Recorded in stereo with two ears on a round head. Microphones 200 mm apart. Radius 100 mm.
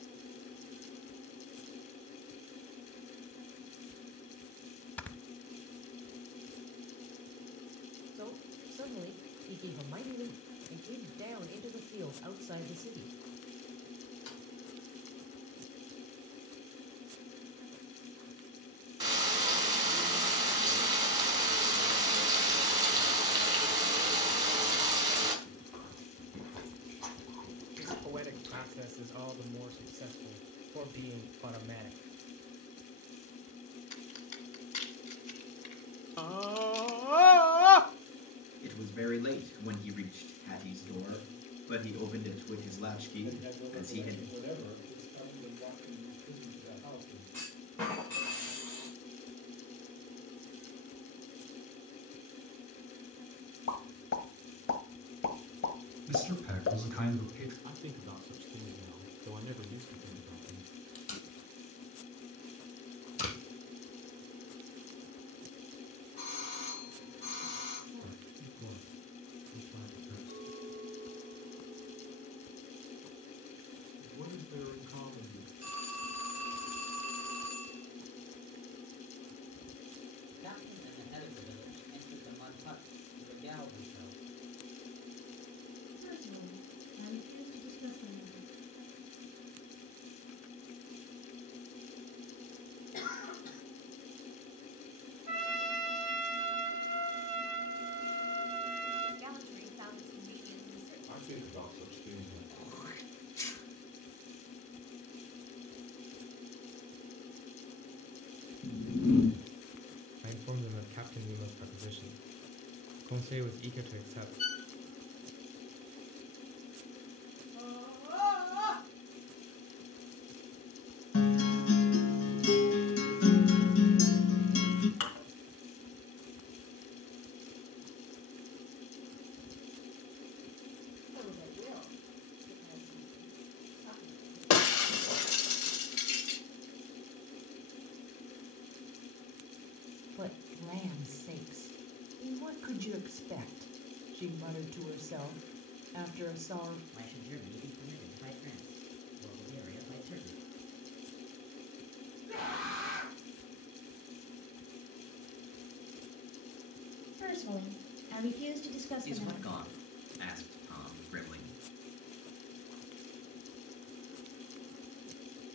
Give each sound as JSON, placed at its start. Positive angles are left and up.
{"t": 5.0, "sound": "snoring", "side_deg": 10, "distance_m": 0.7}
{"t": 8.2, "sound": "a woman speaking", "side_deg": -20, "distance_m": 1.1}
{"t": 14.3, "sound": "a snare drum", "side_deg": 65, "distance_m": 2.0}
{"t": 19.0, "sound": "frying", "side_deg": -20, "distance_m": 2.0}
{"t": 25.4, "sound": "chewing", "side_deg": 0, "distance_m": 7.0}
{"t": 27.8, "sound": "a man speaking", "side_deg": -20, "distance_m": 1.2}
{"t": 33.9, "sound": "a crack", "side_deg": 40, "distance_m": 1.7}
{"t": 36.2, "sound": "a scream", "side_deg": 10, "distance_m": 0.8}
{"t": 38.6, "sound": "a man speaking", "side_deg": 50, "distance_m": 3.5}
{"t": 43.2, "sound": "a man speaking", "side_deg": 20, "distance_m": 5.5}
{"t": 47.3, "sound": "a clunk", "side_deg": 10, "distance_m": 6.0}
{"t": 53.7, "sound": "a pop", "side_deg": 65, "distance_m": 1.7}
{"t": 56.1, "sound": "a man speaking", "side_deg": 0, "distance_m": 5.0}
{"t": 57.6, "sound": "a man speaking", "side_deg": -25, "distance_m": 1.4}
{"t": 61.0, "sound": "tape being pulled", "side_deg": 35, "distance_m": 2.5}
{"t": 66.2, "sound": "a doorbell", "side_deg": 30, "distance_m": 4.0}
{"t": 67.9, "sound": "a man speaking", "side_deg": -5, "distance_m": 6.5}
{"t": 70.3, "sound": "a clink", "side_deg": 25, "distance_m": 6.5}
{"t": 74.0, "sound": "a man speaking", "side_deg": 70, "distance_m": 3.0}
{"t": 75.6, "sound": "a phone ringing", "side_deg": -10, "distance_m": 4.5}
{"t": 80.3, "sound": "a man speaking", "side_deg": 10, "distance_m": 7.5}
{"t": 86.0, "sound": "a woman speaking", "side_deg": 30, "distance_m": 4.5}
{"t": 92.9, "sound": "a cough", "side_deg": 40, "distance_m": 1.8}
{"t": 95.3, "sound": "a trumpet", "side_deg": 35, "distance_m": 4.5}
{"t": 99.2, "sound": "a woman speaking", "side_deg": -15, "distance_m": 2.0}
{"t": 101.1, "sound": "a man speaking", "side_deg": 10, "distance_m": 6.5}
{"t": 102.5, "sound": "throat clearing", "side_deg": 15, "distance_m": 1.4}
{"t": 108.6, "sound": "a whoosh", "side_deg": 80, "distance_m": 3.0}
{"t": 110.2, "sound": "a man speaking", "side_deg": -30, "distance_m": 1.0}
{"t": 114.4, "sound": "a violin", "side_deg": 35, "distance_m": 0.7}
{"t": 117.5, "sound": "a scream", "side_deg": 15, "distance_m": 6.5}
{"t": 121.1, "sound": "a guitar", "side_deg": 80, "distance_m": 2.0}
{"t": 125.0, "sound": "dishes clattering", "side_deg": 75, "distance_m": 2.5}
{"t": 131.0, "sound": "a woman speaking", "side_deg": 15, "distance_m": 8.5}
{"t": 134.5, "sound": "breaking glass", "side_deg": 75, "distance_m": 0.9}
{"t": 140.2, "sound": "a woman speaking", "side_deg": -15, "distance_m": 1.5}
{"t": 146.9, "sound": "a man speaking", "side_deg": -10, "distance_m": 4.0}
{"t": 152.2, "sound": "a scream", "side_deg": -5, "distance_m": 8.0}
{"t": 157.2, "sound": "a woman speaking", "side_deg": 35, "distance_m": 2.5}
{"t": 159.0, "sound": "a man speaking", "side_deg": 65, "distance_m": 2.5}